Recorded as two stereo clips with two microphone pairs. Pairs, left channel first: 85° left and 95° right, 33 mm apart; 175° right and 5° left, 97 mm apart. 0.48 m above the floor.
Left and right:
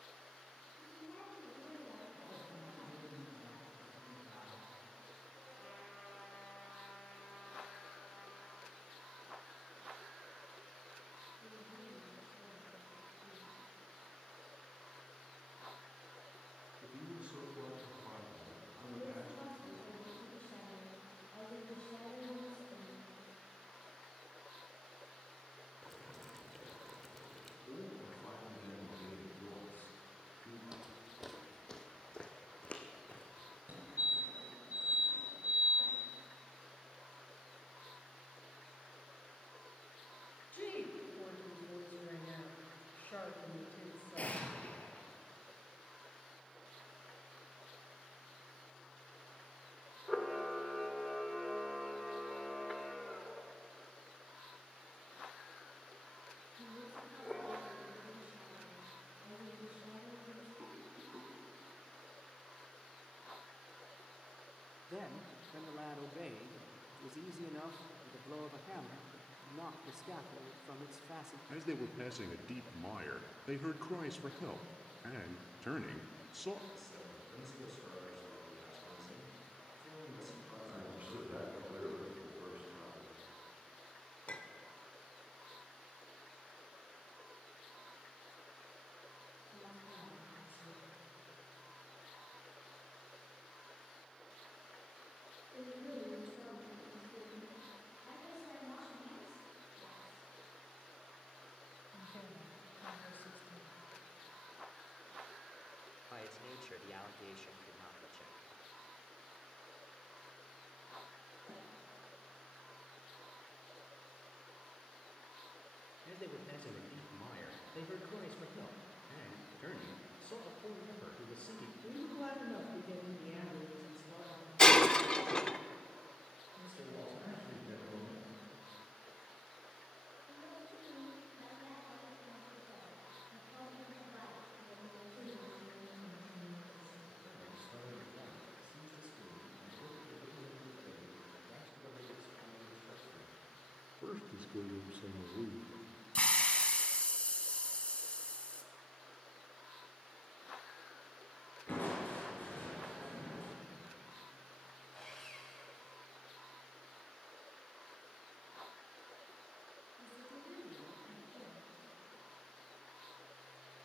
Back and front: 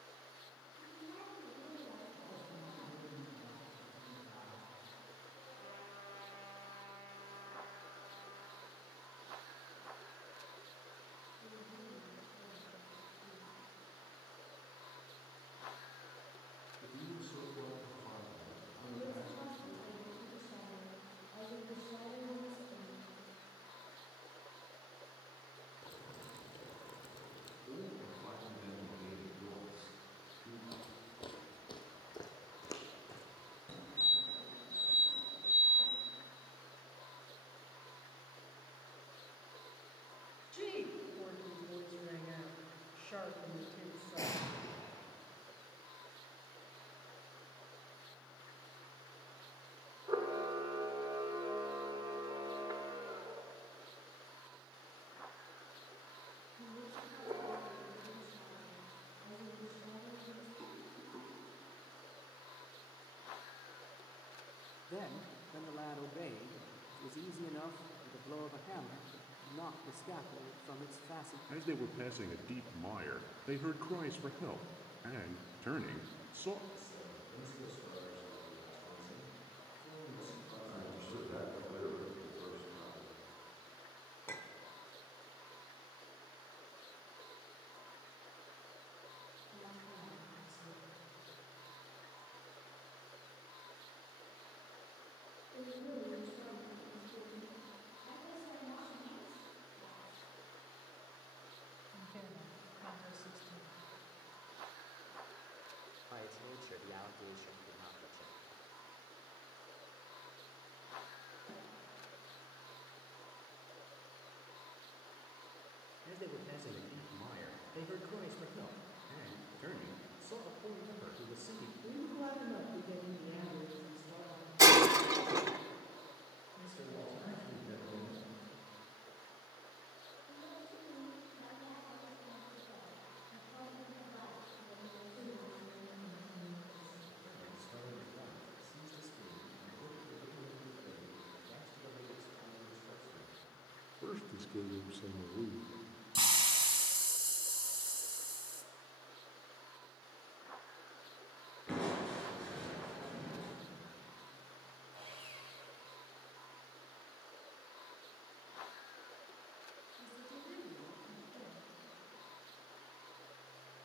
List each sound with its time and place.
0.8 s a woman speaking: 105° left, 7.5 m; by 3.0 s 110° left, 5.5 m
2.1 s a man speaking: 150° left, 8 m
5.3 s a trumpet: 140° left, 5 m
11.4 s a woman speaking: 155° left, 3.5 m
16.8 s a man speaking: 145° right, 3.5 m
18.8 s a woman speaking: 135° left, 2.5 m
25.8 s boiling: 170° left, 1.2 m
27.7 s a man speaking: 80° left, 4 m
30.7 s footsteps: 155° right, 0.8 m; by 33.6 s 125° left, 1.9 m
33.7 s a fire alarm: 105° right, 3.5 m
40.5 s a woman speaking: 105° left, 2 m
44.2 s an explosion: 130° left, 2.0 m
50.1 s a camera shutter: straight ahead, 1.6 m
56.6 s a woman speaking: 55° right, 5 m
60.6 s a rattle: 80° right, 3.5 m
64.9 s a man speaking: 150° right, 0.9 m
71.5 s a man speaking: 10° right, 0.7 m
76.7 s a man speaking: 175° left, 5 m
80.6 s a man speaking: 55° right, 5 m
84.3 s a clink: 120° left, 1.0 m
89.5 s a woman speaking: 90° left, 7.5 m
95.5 s a woman speaking: 155° right, 7 m
98.0 s a woman speaking: 170° left, 4 m
101.9 s a woman speaking: 85° left, 2.0 m
106.1 s a man speaking: 25° left, 1.0 m
111.5 s a snare drum: 75° right, 2.5 m
116.0 s a man speaking: 60° left, 1.3 m
121.8 s a woman speaking: 10° left, 1.8 m
124.6 s breaking glass: 40° left, 0.7 m
126.6 s a man speaking: 110° right, 5.5 m
130.3 s a woman speaking: 135° right, 7 m
135.1 s a woman speaking: 105° right, 7 m
137.1 s a man speaking: 45° right, 2.5 m
144.0 s a man speaking: 80° right, 1.0 m
146.2 s a hiss: 35° left, 1.1 m
151.7 s crushing: 105° left, 6.5 m
154.9 s sawing: 15° left, 1.8 m
160.0 s a woman speaking: 90° right, 3.5 m